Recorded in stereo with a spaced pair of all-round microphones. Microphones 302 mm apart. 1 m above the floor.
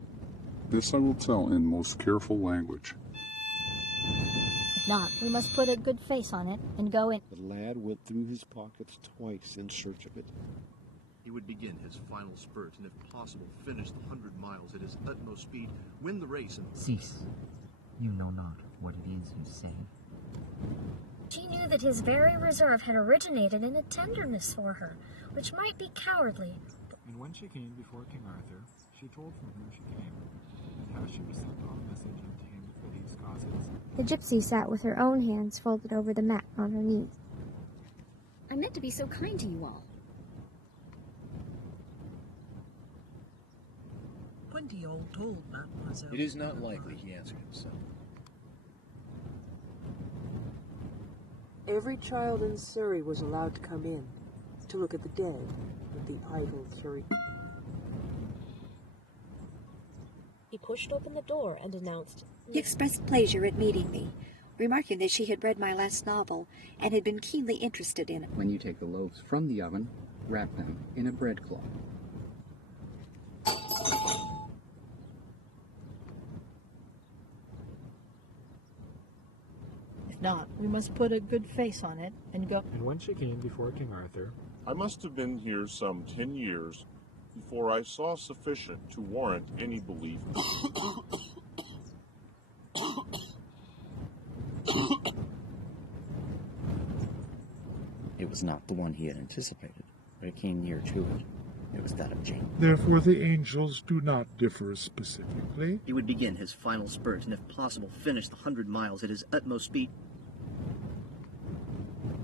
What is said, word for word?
This I will tell in most careful language. If not, we must put a good face on it and go in. The lad went through his pockets twice in search of it. He would begin his final spurt and, if possible, finish the hundred miles at his utmost speed, win the race and... Cease. You know not what it is you say. She knew that his very reserve had originated in a tenderness for her, which might be cowardly. And when she came before King Arthur, she told from whom she came, and how she was sent on a message unto him for these causes. The gypsy sat with her own hands folded over the mat on her knees. I meant to be so kind to you all. Plenty all told, mademoiselle. It is not likely, he answered himself. Every child in Surrey was allowed to come in, to look at the dead with the idle Surrey. He pushed open the door and announced... He expressed pleasure at meeting me, remarking that she had read my last novel and had been keenly interested in it. When you take the loaves from the oven, wrap them in a breadcloth. Not. We must put a good face on it and go. And when she came before King Arthur, I must have been here some ten years before I saw sufficient to warrant any belief. It was not the one he had anticipated, but it came near to it. It was that of Jane. Therefore the angels do not differ specifically. He would begin his final spurt and, if possible, finish the hundred miles at his utmost speed.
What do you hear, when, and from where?
0.7 s a man speaking: 30° left (ahead or behind); by 3.0 s centre (ahead or behind)
3.1 s a violin: 80° left
4.8 s a woman speaking: 15° right (ahead or behind)
7.3 s a man speaking: 25° right (ahead or behind)
11.2 s a man speaking: 70° right (ahead or behind)
16.8 s a man speaking: 80° right
21.3 s a woman speaking: 50° right (ahead or behind)
27.1 s a man speaking: 5° left (ahead or behind)
34.0 s a woman speaking: 10° right (ahead or behind)
38.5 s a woman speaking: 30° left (ahead or behind)
44.5 s a woman speaking: 55° right (ahead or behind)
46.1 s a man speaking: 35° left (ahead or behind)
51.7 s a woman speaking: 15° right (ahead or behind)
57.1 s a guitar: 55° left (ahead or behind)
60.5 s a woman speaking: 25° left (ahead or behind)
62.5 s a woman speaking: 30° right (ahead or behind)
68.4 s a man speaking: 35° right (ahead or behind)
73.5 s a doorbell: 20° left (ahead or behind)
80.1 s a woman speaking: 25° right (ahead or behind)
82.7 s a man speaking: 80° left
84.7 s a man speaking: 20° right (ahead or behind)
90.3 s a cough: 20° right (ahead or behind)
98.2 s a man speaking: 30° left (ahead or behind)
102.6 s a man speaking: 40° right (ahead or behind)
105.9 s a man speaking: 50° right (ahead or behind)